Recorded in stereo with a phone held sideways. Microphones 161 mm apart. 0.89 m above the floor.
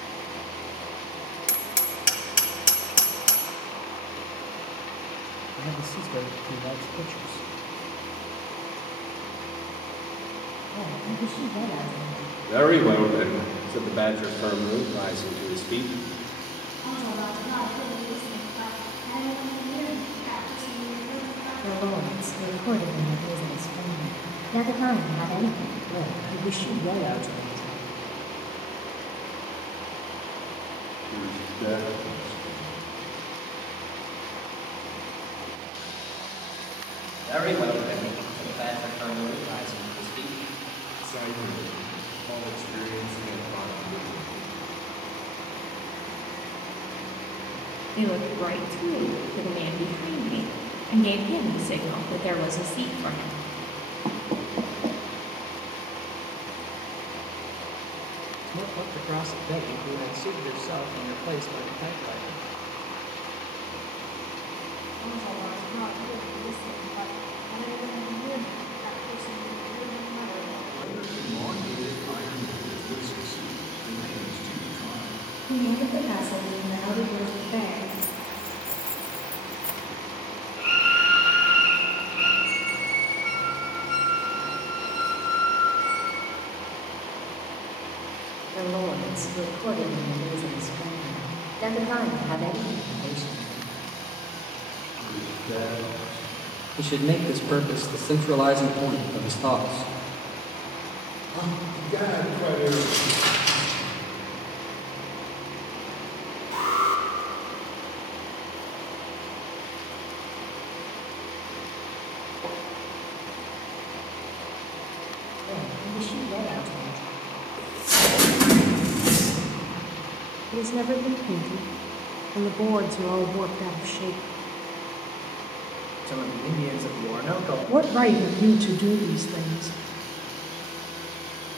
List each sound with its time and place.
1.5 s hammering: 55° left (ahead or behind), 0.8 m
5.6 s a man speaking: 65° left (ahead or behind), 0.6 m
10.7 s a woman speaking: 50° left (ahead or behind), 1.1 m
12.5 s a man speaking: 30° left (ahead or behind), 1.0 m
16.8 s a woman speaking: 75° left (ahead or behind), 2.5 m
21.6 s a woman speaking: 45° left (ahead or behind), 1.0 m
25.9 s a woman speaking: 60° left (ahead or behind), 0.8 m
31.1 s a man speaking: 65° left (ahead or behind), 1.3 m
37.3 s a man speaking: 5° left (ahead or behind), 3 m
41.0 s a man speaking: 75° left (ahead or behind), 2.0 m
48.0 s a woman speaking: 45° left (ahead or behind), 1.0 m
54.0 s knocking: 45° right (ahead or behind), 0.5 m
58.5 s a man speaking: 65° right (ahead or behind), 0.7 m
65.0 s a woman speaking: 50° left (ahead or behind), 1.4 m
70.7 s a man speaking: 20° left (ahead or behind), 3 m
75.5 s a woman speaking: 70° left (ahead or behind), 1.6 m
77.9 s keys jangling: 60° left (ahead or behind), 0.5 m
80.6 s a scream: 10° left (ahead or behind), 4 m
82.4 s a squeak: 25° left (ahead or behind), 1.6 m
88.5 s a woman speaking: 15° left (ahead or behind), 2.5 m
95.0 s a man speaking: 80° left, 4 m
96.8 s a man speaking: 30° left (ahead or behind), 1.5 m
101.3 s a man speaking: 60° left (ahead or behind), 4 m
102.7 s crumpling: 50° left (ahead or behind), 4.5 m
106.5 s an alarm: 50° left (ahead or behind), 2 m
112.4 s tapping: 5° left (ahead or behind), 2 m
115.4 s a woman speaking: 5° left (ahead or behind), 1.8 m
117.6 s tape being pulled: 25° left (ahead or behind), 3 m
120.5 s a woman speaking: 15° right (ahead or behind), 0.5 m
126.1 s a man speaking: 10° right (ahead or behind), 1.2 m
127.7 s a woman speaking: 25° right (ahead or behind), 0.6 m